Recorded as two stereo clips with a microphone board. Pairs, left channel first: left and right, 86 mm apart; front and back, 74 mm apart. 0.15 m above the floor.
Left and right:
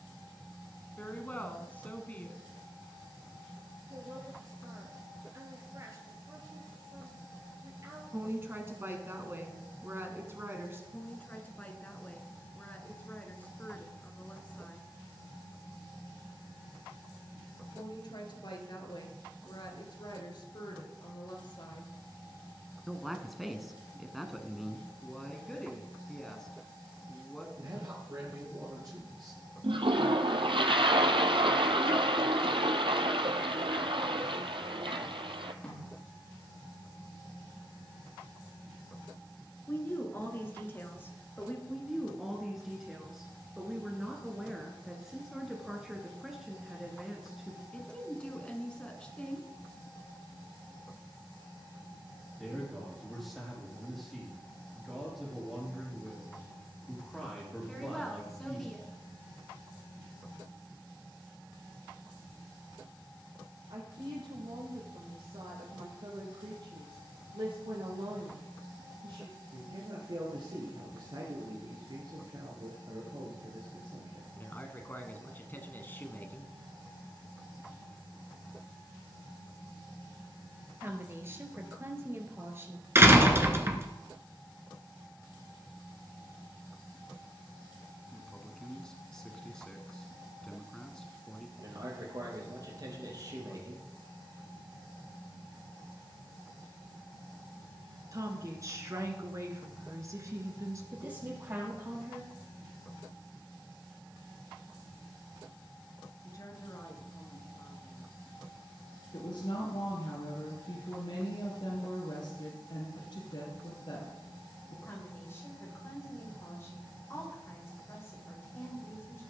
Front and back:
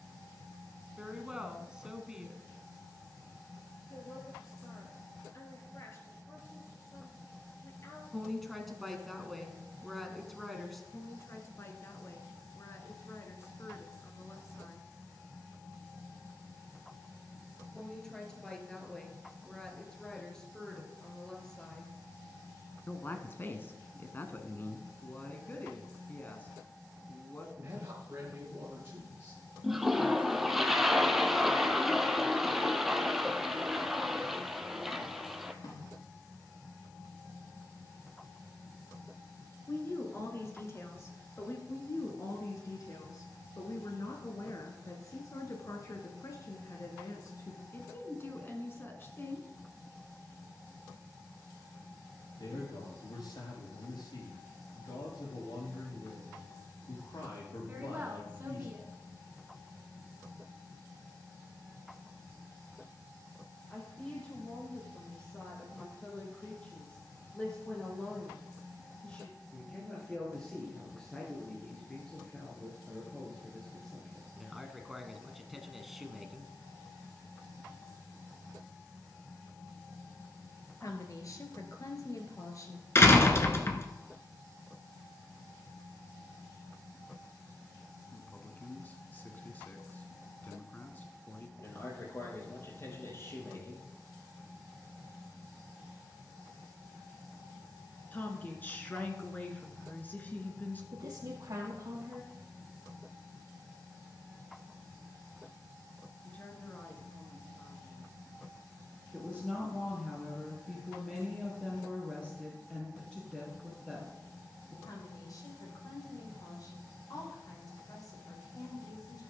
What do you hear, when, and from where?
1.0 s a woman speaking: 120° left, 1.2 m
3.9 s a woman speaking: 40° right, 2.5 m
8.1 s a woman speaking: 85° right, 1.7 m
10.9 s a woman speaking: 30° left, 1.8 m
17.7 s a woman speaking: 80° left, 3 m
22.9 s a man speaking: straight ahead, 1.2 m
25.0 s a man speaking: 15° left, 1.2 m
27.6 s a man speaking: 125° right, 3.5 m
29.6 s a toilet flushing: 95° right, 0.9 m
35.6 s a snare drum: 15° left, 7 m
39.7 s a woman speaking: 35° left, 2 m
41.7 s a woman speaking: 5° right, 1.9 m
47.7 s a woman speaking: 20° left, 2.0 m
52.4 s a man speaking: straight ahead, 6 m
57.7 s a woman speaking: 175° left, 1.6 m
63.7 s a woman speaking: 75° right, 5 m
69.5 s a man speaking: 80° right, 3 m
74.4 s a man speaking: 95° left, 1.2 m
80.8 s a woman speaking: 30° right, 2 m
83.0 s a door slam: 40° right, 1.5 m
88.1 s a man speaking: 15° left, 1.1 m
91.6 s a man speaking: 50° right, 4.5 m
98.1 s a woman speaking: 55° right, 1.9 m
100.9 s a woman speaking: 145° right, 4.5 m
106.2 s a woman speaking: 60° left, 2.5 m
109.1 s a woman speaking: 75° left, 4 m
114.8 s a woman speaking: 30° left, 5 m